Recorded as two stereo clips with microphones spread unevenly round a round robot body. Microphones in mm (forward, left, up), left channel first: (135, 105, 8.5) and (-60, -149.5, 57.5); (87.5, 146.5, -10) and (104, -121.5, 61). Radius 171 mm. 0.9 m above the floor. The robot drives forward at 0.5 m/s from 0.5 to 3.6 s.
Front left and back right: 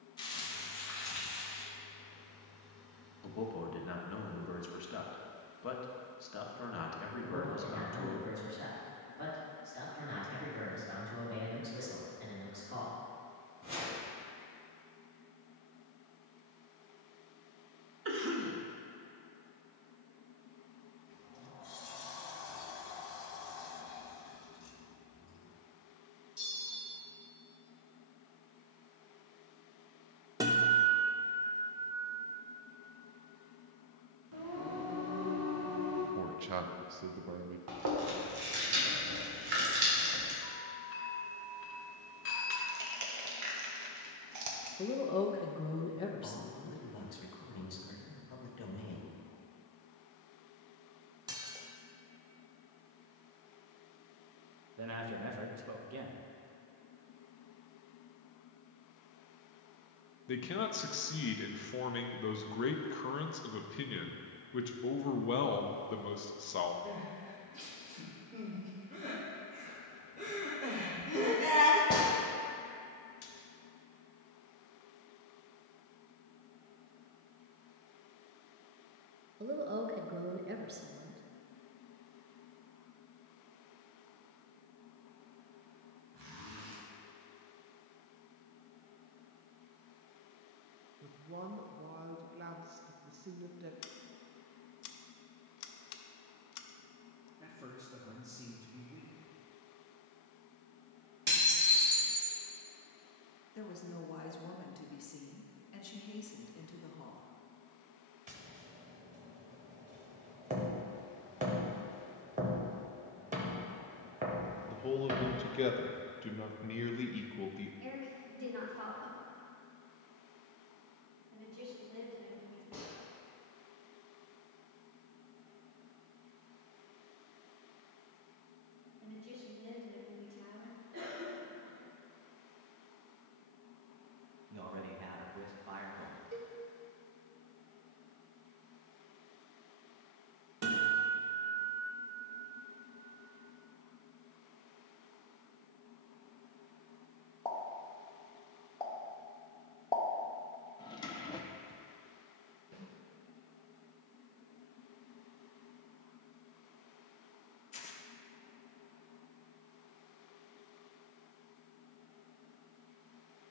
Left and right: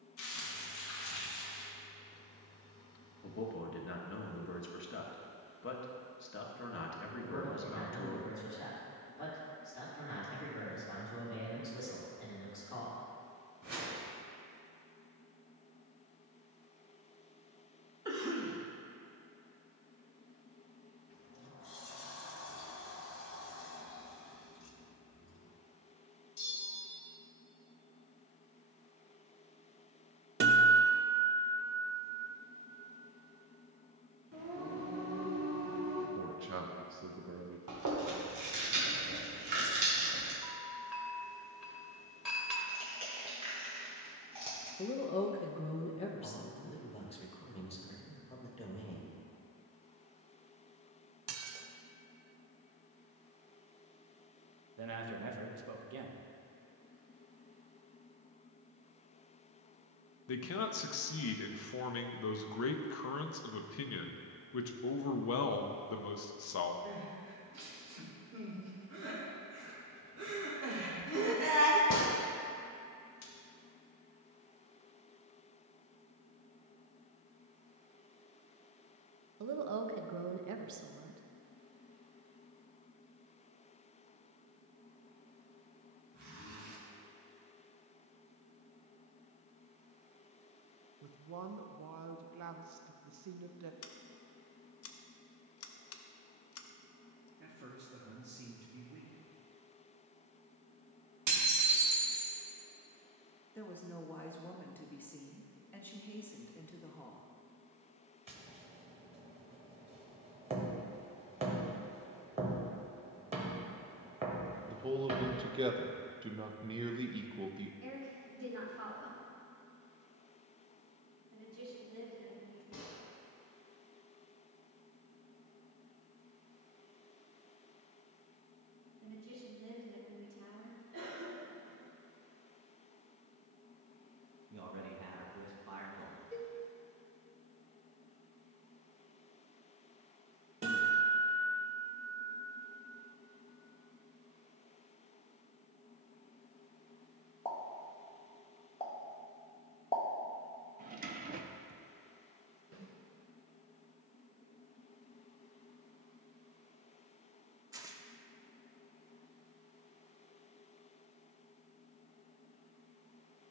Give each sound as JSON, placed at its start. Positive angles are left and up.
{"t": 0.2, "sound": "crumpling", "azimuth_deg": 125, "distance_m": 0.9}
{"t": 3.2, "sound": "a man speaking", "azimuth_deg": 70, "distance_m": 0.9}
{"t": 7.2, "sound": "a man speaking", "azimuth_deg": 170, "distance_m": 2.0}
{"t": 13.6, "sound": "a whoosh", "azimuth_deg": -55, "distance_m": 2.5}
{"t": 18.1, "sound": "a cough", "azimuth_deg": -175, "distance_m": 0.9}
{"t": 21.1, "sound": "a sliding door", "azimuth_deg": 55, "distance_m": 0.9}
{"t": 26.4, "sound": "a bell", "azimuth_deg": 140, "distance_m": 1.5}
{"t": 30.4, "sound": "a guitar", "azimuth_deg": -55, "distance_m": 0.5}
{"t": 34.3, "sound": "singing", "azimuth_deg": -130, "distance_m": 1.9}
{"t": 36.1, "sound": "a man speaking", "azimuth_deg": -140, "distance_m": 0.5}
{"t": 37.7, "sound": "chewing", "azimuth_deg": -115, "distance_m": 1.4}
{"t": 40.4, "sound": "a doorbell", "azimuth_deg": 10, "distance_m": 2.0}
{"t": 42.7, "sound": "crushing", "azimuth_deg": -150, "distance_m": 0.7}
{"t": 44.8, "sound": "a woman speaking", "azimuth_deg": 105, "distance_m": 0.5}
{"t": 46.2, "sound": "a man speaking", "azimuth_deg": 25, "distance_m": 1.4}
{"t": 51.3, "sound": "dishes clattering", "azimuth_deg": -50, "distance_m": 0.6}
{"t": 54.8, "sound": "a man speaking", "azimuth_deg": -90, "distance_m": 0.7}
{"t": 60.3, "sound": "a man speaking", "azimuth_deg": 100, "distance_m": 0.5}
{"t": 66.8, "sound": "crying", "azimuth_deg": -60, "distance_m": 1.6}
{"t": 71.9, "sound": "a gunshot", "azimuth_deg": 135, "distance_m": 0.7}
{"t": 73.2, "sound": "a splash", "azimuth_deg": 100, "distance_m": 0.9}
{"t": 79.4, "sound": "a woman speaking", "azimuth_deg": -65, "distance_m": 0.6}
{"t": 86.1, "sound": "a zipper", "azimuth_deg": -120, "distance_m": 1.4}
{"t": 91.0, "sound": "a woman speaking", "azimuth_deg": -65, "distance_m": 0.5}
{"t": 93.8, "sound": "scissors", "azimuth_deg": 50, "distance_m": 0.6}
{"t": 97.4, "sound": "a man speaking", "azimuth_deg": -40, "distance_m": 0.9}
{"t": 101.3, "sound": "dishes clattering", "azimuth_deg": -70, "distance_m": 1.3}
{"t": 103.5, "sound": "a woman speaking", "azimuth_deg": 20, "distance_m": 1.1}
{"t": 108.3, "sound": "tapping", "azimuth_deg": -95, "distance_m": 0.7}
{"t": 114.7, "sound": "a man speaking", "azimuth_deg": -5, "distance_m": 0.7}
{"t": 117.8, "sound": "a woman speaking", "azimuth_deg": -135, "distance_m": 1.6}
{"t": 121.3, "sound": "a woman speaking", "azimuth_deg": -100, "distance_m": 2.5}
{"t": 122.7, "sound": "a gunshot", "azimuth_deg": 150, "distance_m": 1.4}
{"t": 129.0, "sound": "a woman speaking", "azimuth_deg": -55, "distance_m": 1.9}
{"t": 130.9, "sound": "a cough", "azimuth_deg": -75, "distance_m": 1.7}
{"t": 134.5, "sound": "a man speaking", "azimuth_deg": -125, "distance_m": 0.9}
{"t": 136.3, "sound": "a cowbell", "azimuth_deg": -155, "distance_m": 0.6}
{"t": 140.6, "sound": "a guitar", "azimuth_deg": -160, "distance_m": 0.8}
{"t": 147.4, "sound": "a pop", "azimuth_deg": 105, "distance_m": 0.7}
{"t": 150.8, "sound": "a drawer", "azimuth_deg": -25, "distance_m": 0.6}
{"t": 152.7, "sound": "a snare drum", "azimuth_deg": -85, "distance_m": 2.5}
{"t": 157.7, "sound": "tearing paper", "azimuth_deg": -20, "distance_m": 0.6}